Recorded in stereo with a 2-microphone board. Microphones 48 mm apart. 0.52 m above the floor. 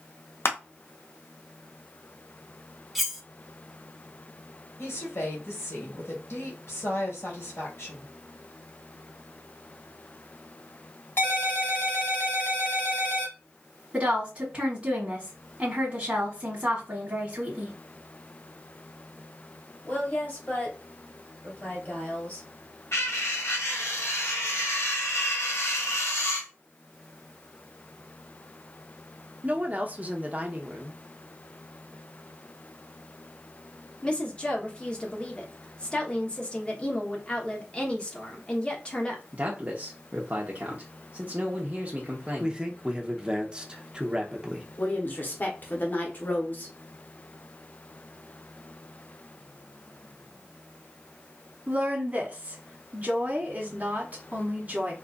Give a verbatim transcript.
He surveyed the sea with a deep sigh of satisfaction. The dolls took turns doing this, and heard the shell sing softly and very sweetly. "Well, yes, but," replied Giles. No one else was in the dining room. Missus Joe refused to believe it, stoutly insisting that Emil would outlive any storm, and yet turn up. "Doubtless," replied the Count, "since no one hears me complain." "We think we have advanced too rapidly." William's respect for the knight rose. Learn this. Joy is not only joy.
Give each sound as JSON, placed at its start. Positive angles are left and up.
{"t": 0.5, "sound": "crushing", "side_deg": 60, "distance_m": 0.9}
{"t": 3.0, "sound": "cutlery clinking", "side_deg": -5, "distance_m": 0.6}
{"t": 4.8, "sound": "a woman speaking", "side_deg": 65, "distance_m": 2.5}
{"t": 11.2, "sound": "a ringtone", "side_deg": 55, "distance_m": 1.6}
{"t": 13.9, "sound": "a woman speaking", "side_deg": -25, "distance_m": 1.6}
{"t": 19.8, "sound": "a woman speaking", "side_deg": 40, "distance_m": 2.5}
{"t": 22.9, "sound": "cutlery clinking", "side_deg": 75, "distance_m": 1.4}
{"t": 29.4, "sound": "a woman speaking", "side_deg": -35, "distance_m": 0.7}
{"t": 34.0, "sound": "a woman speaking", "side_deg": 20, "distance_m": 1.0}
{"t": 39.3, "sound": "a man speaking", "side_deg": -30, "distance_m": 0.8}
{"t": 42.4, "sound": "a man speaking", "side_deg": -20, "distance_m": 0.7}
{"t": 44.8, "sound": "a woman speaking", "side_deg": 40, "distance_m": 1.0}
{"t": 51.7, "sound": "a woman speaking", "side_deg": -35, "distance_m": 1.6}